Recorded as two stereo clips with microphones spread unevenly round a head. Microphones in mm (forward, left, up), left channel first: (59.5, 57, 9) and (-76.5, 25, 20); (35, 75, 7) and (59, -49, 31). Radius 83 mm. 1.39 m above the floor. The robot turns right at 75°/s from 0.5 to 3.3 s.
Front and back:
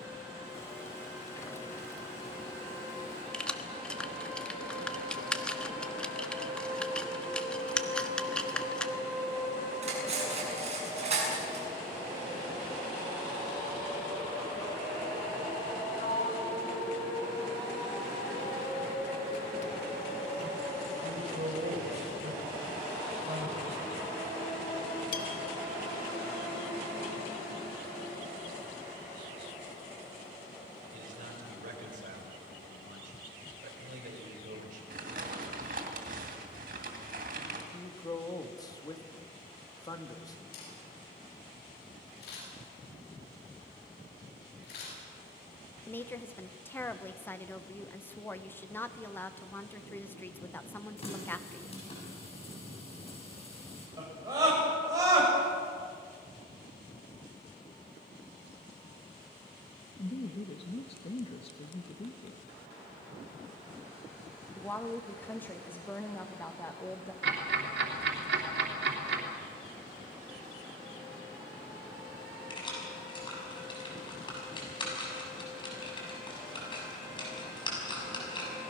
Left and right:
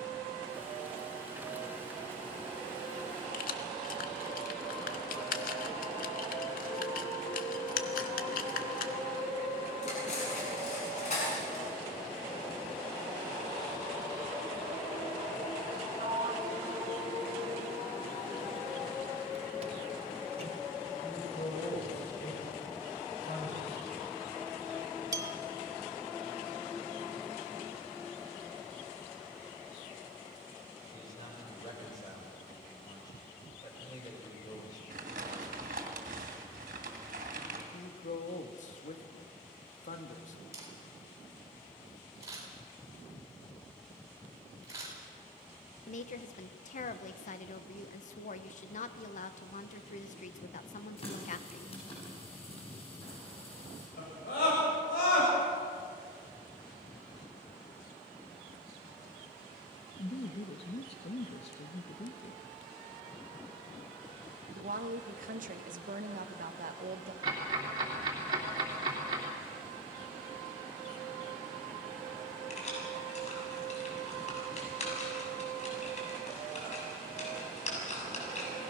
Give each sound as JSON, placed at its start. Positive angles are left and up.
{"t": 3.3, "sound": "keys jangling", "azimuth_deg": 100, "distance_m": 1.3}
{"t": 9.8, "sound": "cutlery clinking", "azimuth_deg": 155, "distance_m": 8.0}
{"t": 16.0, "sound": "a sliding door", "azimuth_deg": -40, "distance_m": 1.0}
{"t": 21.0, "sound": "a man speaking", "azimuth_deg": 155, "distance_m": 7.5}
{"t": 25.1, "sound": "a bell", "azimuth_deg": -25, "distance_m": 1.7}
{"t": 30.9, "sound": "a man speaking", "azimuth_deg": 170, "distance_m": 5.5}
{"t": 34.9, "sound": "crumpling", "azimuth_deg": -125, "distance_m": 2.5}
{"t": 37.7, "sound": "a man speaking", "azimuth_deg": 75, "distance_m": 2.0}
{"t": 40.5, "sound": "a camera shutter", "azimuth_deg": -15, "distance_m": 9.5}
{"t": 45.9, "sound": "a woman speaking", "azimuth_deg": 90, "distance_m": 1.3}
{"t": 51.0, "sound": "a running tap", "azimuth_deg": 60, "distance_m": 8.0}
{"t": 54.0, "sound": "a scream", "azimuth_deg": 130, "distance_m": 8.0}
{"t": 60.0, "sound": "a woman speaking", "azimuth_deg": 60, "distance_m": 1.4}
{"t": 64.6, "sound": "a woman speaking", "azimuth_deg": -65, "distance_m": 1.4}
{"t": 67.2, "sound": "ticking", "azimuth_deg": -145, "distance_m": 3.0}
{"t": 72.5, "sound": "keys jangling", "azimuth_deg": 70, "distance_m": 6.5}